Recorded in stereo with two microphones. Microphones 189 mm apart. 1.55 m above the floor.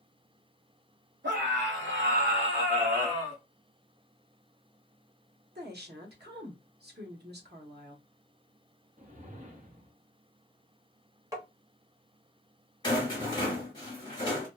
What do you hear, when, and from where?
1.2 s a scream: 65° right (ahead or behind), 1.2 m; by 3.4 s 35° right (ahead or behind), 1.2 m
5.5 s a woman speaking: 60° right (ahead or behind), 0.9 m
9.0 s a whoosh: 45° right (ahead or behind), 0.6 m
11.3 s tapping: 20° right (ahead or behind), 0.9 m
12.8 s a rattle: 25° left (ahead or behind), 1.1 m